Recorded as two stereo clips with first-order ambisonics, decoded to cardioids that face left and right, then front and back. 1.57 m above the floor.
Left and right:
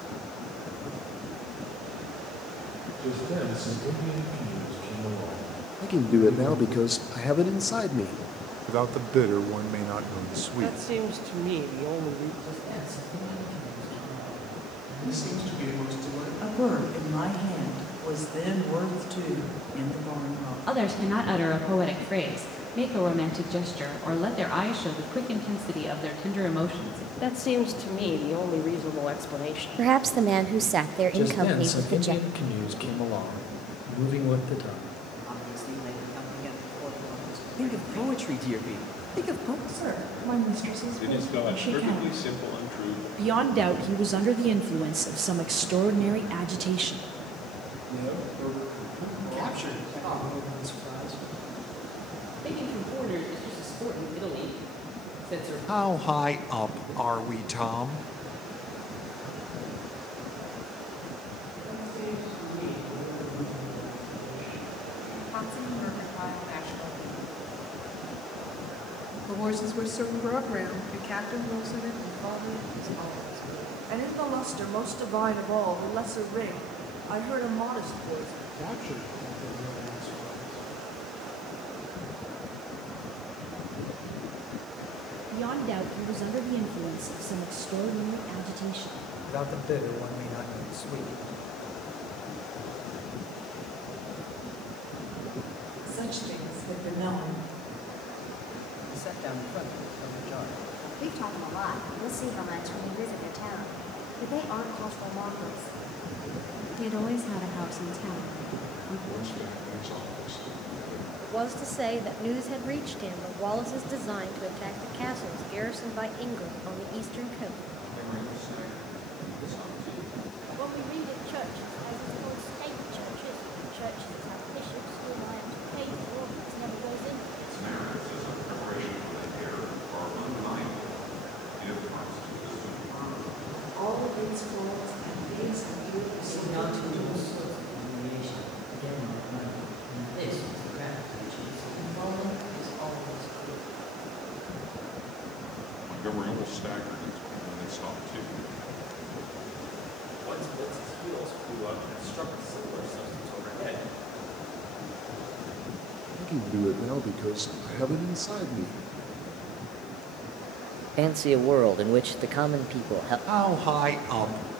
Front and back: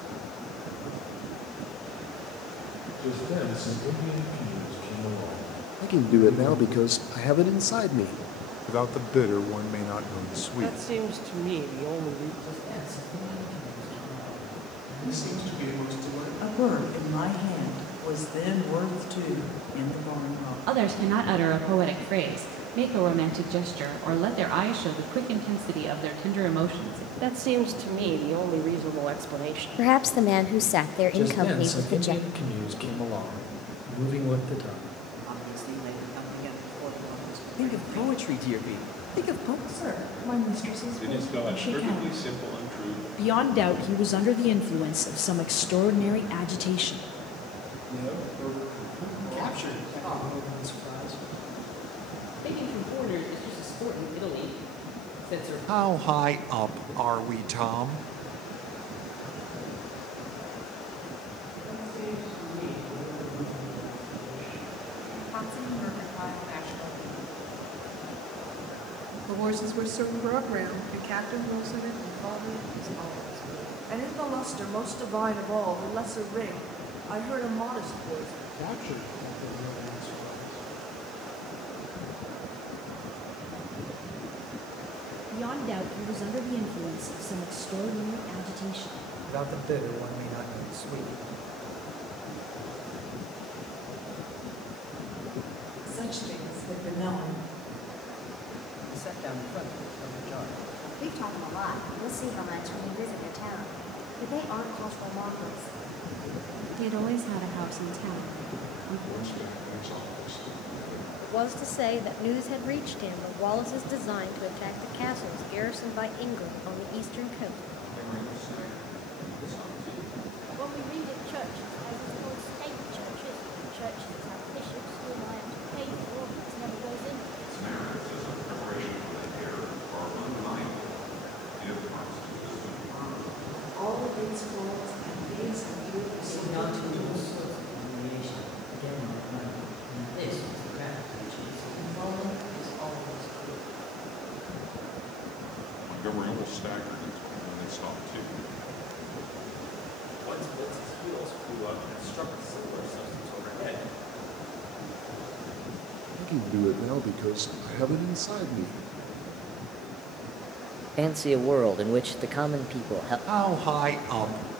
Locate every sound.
3.0 s a man speaking: 30° right, 1.9 m
5.8 s a man speaking: 10° left, 0.7 m
8.7 s a man speaking: 55° right, 0.5 m
10.6 s a woman speaking: 120° right, 0.9 m
12.4 s a man speaking: 65° right, 8.5 m
15.0 s a man speaking: 10° right, 6 m
16.4 s a woman speaking: 5° right, 2.5 m
20.7 s a woman speaking: 175° right, 1.2 m
27.2 s a woman speaking: 155° left, 1.3 m
29.8 s a woman speaking: 30° right, 0.6 m
31.1 s a man speaking: 65° left, 1.4 m
35.3 s a man speaking: 170° right, 2.5 m
37.6 s a man speaking: 5° left, 0.9 m
39.7 s a woman speaking: 65° right, 3 m
41.0 s a man speaking: 80° left, 1.4 m
43.2 s a woman speaking: 35° right, 1.1 m
47.9 s a man speaking: 90° right, 3.5 m
49.3 s a man speaking: 15° right, 3.5 m
52.4 s a man speaking: 20° right, 1.6 m
55.7 s a man speaking: 170° left, 0.6 m
61.6 s a woman speaking: 90° right, 6 m
65.3 s a woman speaking: 45° left, 2.5 m
69.3 s a woman speaking: 170° left, 1.6 m
72.0 s a woman speaking: 120° right, 1.8 m
73.9 s a woman speaking: 110° right, 1.9 m
78.5 s a man speaking: 5° right, 1.0 m
85.3 s a woman speaking: 100° right, 1.0 m
89.3 s a man speaking: 140° left, 1.5 m
95.9 s a woman speaking: 80° right, 5 m
98.9 s a man speaking: 50° left, 2 m
101.0 s a woman speaking: 40° left, 2.5 m
106.8 s a woman speaking: 175° left, 1.4 m
109.1 s a man speaking: 30° left, 4.5 m
111.2 s a woman speaking: 10° right, 0.8 m
117.8 s a man speaking: 50° right, 8.5 m
120.5 s a woman speaking: 120° right, 1.1 m
127.4 s a man speaking: 60° right, 9.5 m
133.4 s a woman speaking: 85° right, 6 m
136.3 s a man speaking: 30° right, 6.5 m
141.7 s a woman speaking: 80° right, 7.5 m
145.9 s a man speaking: 10° left, 2 m
150.2 s a man speaking: 15° right, 4 m
156.2 s a man speaking: 160° right, 0.9 m
161.0 s a man speaking: 105° right, 0.5 m
163.3 s a man speaking: 125° right, 1.2 m